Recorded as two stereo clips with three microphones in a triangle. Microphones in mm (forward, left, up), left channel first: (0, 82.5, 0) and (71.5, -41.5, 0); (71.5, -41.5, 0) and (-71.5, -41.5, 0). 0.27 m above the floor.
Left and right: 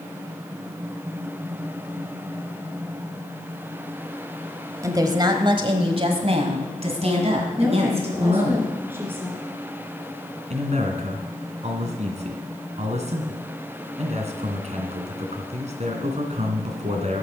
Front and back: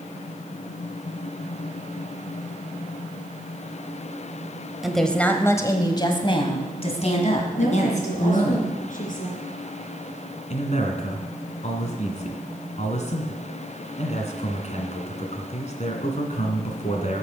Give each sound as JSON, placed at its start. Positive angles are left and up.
{"t": 4.8, "sound": "a woman speaking", "azimuth_deg": -95, "distance_m": 1.2}
{"t": 7.6, "sound": "a woman speaking", "azimuth_deg": 15, "distance_m": 3.5}
{"t": 10.5, "sound": "a man speaking", "azimuth_deg": -30, "distance_m": 2.0}